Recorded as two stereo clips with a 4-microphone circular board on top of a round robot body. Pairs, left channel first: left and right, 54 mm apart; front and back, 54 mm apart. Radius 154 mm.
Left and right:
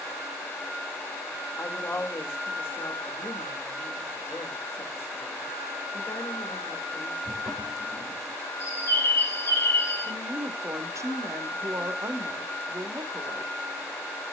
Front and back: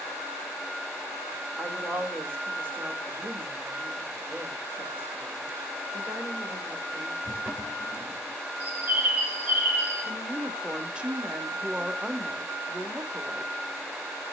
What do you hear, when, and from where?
1.6 s a woman speaking: 130° left, 2.5 m
7.2 s footsteps: 125° right, 4 m; by 8.4 s 115° right, 4.5 m
8.6 s a bird: 120° left, 2.5 m
10.0 s a woman speaking: 105° right, 1.2 m